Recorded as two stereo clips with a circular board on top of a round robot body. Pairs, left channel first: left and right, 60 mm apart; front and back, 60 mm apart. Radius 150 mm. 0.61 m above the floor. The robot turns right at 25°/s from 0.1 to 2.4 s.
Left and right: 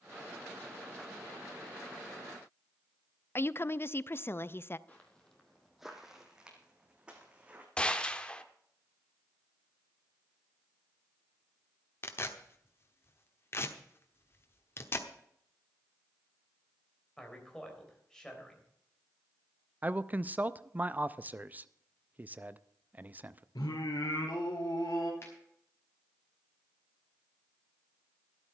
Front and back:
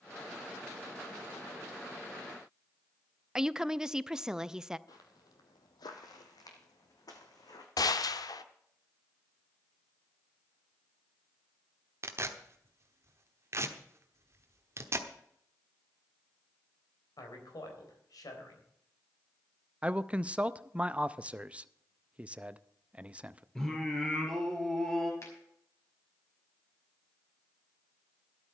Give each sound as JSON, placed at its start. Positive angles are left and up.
{"t": 3.4, "sound": "a woman speaking", "azimuth_deg": 105, "distance_m": 0.6}
{"t": 4.9, "sound": "footsteps", "azimuth_deg": 25, "distance_m": 0.8}
{"t": 7.8, "sound": "a gunshot", "azimuth_deg": 15, "distance_m": 0.8}
{"t": 12.0, "sound": "tearing paper", "azimuth_deg": 135, "distance_m": 1.2}
{"t": 17.2, "sound": "a man speaking", "azimuth_deg": 10, "distance_m": 3.5}
{"t": 19.8, "sound": "a man speaking", "azimuth_deg": -125, "distance_m": 0.7}
{"t": 23.6, "sound": "singing", "azimuth_deg": 85, "distance_m": 3.5}
{"t": 25.2, "sound": "a finger snap", "azimuth_deg": 40, "distance_m": 5.5}